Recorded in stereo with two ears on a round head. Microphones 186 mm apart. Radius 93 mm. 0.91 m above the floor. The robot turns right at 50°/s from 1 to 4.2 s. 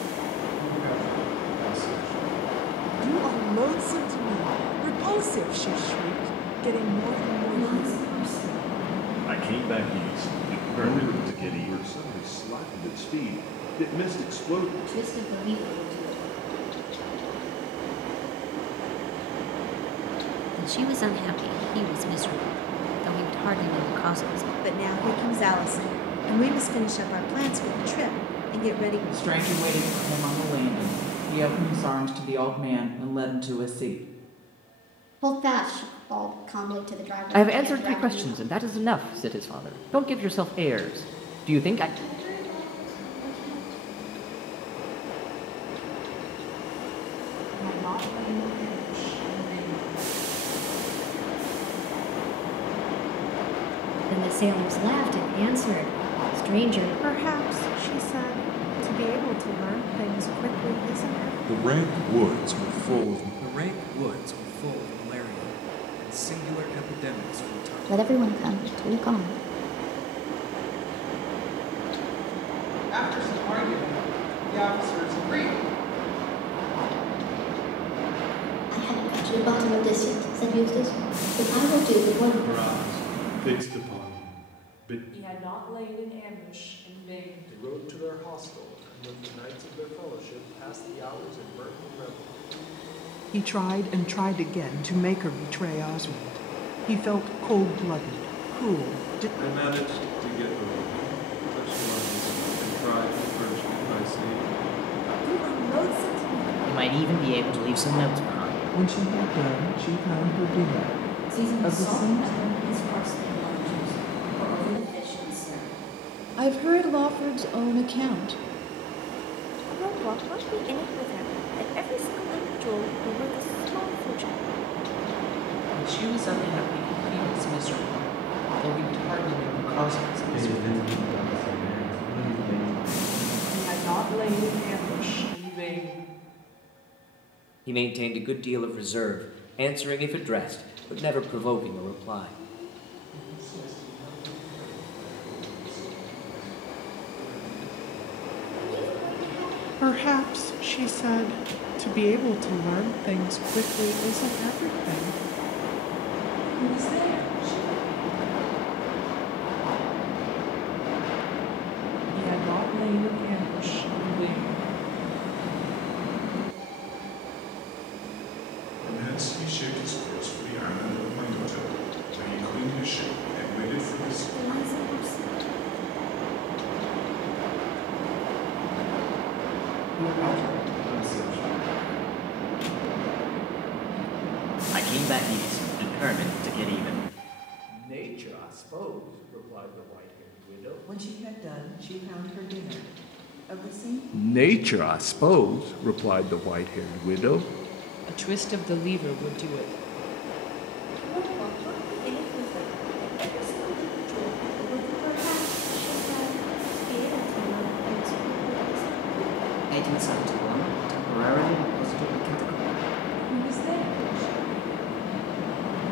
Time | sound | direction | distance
0.6 | a man speaking | 85° right | 3 m
3.0 | a woman speaking | 15° right (ahead or behind) | 0.6 m
7.5 | a woman speaking | 80° right | 4 m
9.3 | a man speaking | 5° right (ahead or behind) | 0.9 m
10.7 | a man speaking | 35° left (ahead or behind) | 1.0 m
14.8 | a woman speaking | 65° right (ahead or behind) | 1.7 m
20.6 | a woman speaking | 65° right (ahead or behind) | 0.6 m
24.6 | a woman speaking | 40° left (ahead or behind) | 0.7 m
29.1 | a woman speaking | 20° right (ahead or behind) | 0.8 m
35.2 | a woman speaking | 35° right (ahead or behind) | 1.8 m
37.3 | a man speaking | 5° right (ahead or behind) | 0.5 m
42.0 | a woman speaking | 50° left (ahead or behind) | 7 m
47.5 | a woman speaking | 10° right (ahead or behind) | 6.5 m
54.1 | a woman speaking | 30° right (ahead or behind) | 0.9 m
57.0 | a woman speaking | 10° left (ahead or behind) | 0.8 m
61.5 | a man speaking | 25° right (ahead or behind) | 0.7 m
63.4 | a man speaking | 55° right (ahead or behind) | 0.9 m
67.9 | a woman speaking | 15° right (ahead or behind) | 0.5 m
72.9 | a woman speaking | centre (ahead or behind) | 7 m
78.7 | a woman speaking | 30° left (ahead or behind) | 4.5 m
82.5 | a man speaking | 60° right (ahead or behind) | 3 m
85.1 | a woman speaking | 25° left (ahead or behind) | 3.5 m
87.5 | a man speaking | 20° left (ahead or behind) | 2 m
93.3 | a woman speaking | 5° left (ahead or behind) | 0.6 m
99.4 | a man speaking | 65° left (ahead or behind) | 1.8 m
105.2 | a woman speaking | 15° left (ahead or behind) | 2 m
106.7 | a man speaking | centre (ahead or behind) | 1.0 m
108.7 | a woman speaking | 25° left (ahead or behind) | 0.8 m
111.3 | a woman speaking | 30° left (ahead or behind) | 2.5 m
116.4 | a woman speaking | 20° right (ahead or behind) | 0.6 m
119.7 | a woman speaking | 10° right (ahead or behind) | 0.7 m
125.7 | a woman speaking | centre (ahead or behind) | 3.5 m
130.2 | a man speaking | 60° left (ahead or behind) | 7 m
133.5 | a woman speaking | 10° left (ahead or behind) | 2 m
137.7 | a man speaking | 25° left (ahead or behind) | 0.8 m
143.1 | a man speaking | 20° right (ahead or behind) | 4.5 m
148.4 | a woman speaking | 65° right (ahead or behind) | 4.5 m
149.8 | a woman speaking | 35° left (ahead or behind) | 0.6 m
156.4 | a woman speaking | 70° left (ahead or behind) | 7 m
162.1 | a woman speaking | 30° right (ahead or behind) | 0.8 m
168.8 | a man speaking | 65° left (ahead or behind) | 5.5 m
174.3 | a woman speaking | 35° left (ahead or behind) | 3.5 m
180.0 | a man speaking | 10° right (ahead or behind) | 4 m
184.7 | a man speaking | 10° right (ahead or behind) | 1.2 m
187.7 | a man speaking | 40° right (ahead or behind) | 2.5 m
190.9 | a woman speaking | 5° right (ahead or behind) | 5 m
194.1 | a man speaking | 50° left (ahead or behind) | 0.5 m
198.1 | a woman speaking | 35° left (ahead or behind) | 0.7 m
201.0 | a woman speaking | 20° left (ahead or behind) | 3 m
205.0 | a woman speaking | 30° left (ahead or behind) | 4.5 m
209.7 | a man speaking | 70° left (ahead or behind) | 1.1 m
213.2 | a woman speaking | 60° right (ahead or behind) | 1.7 m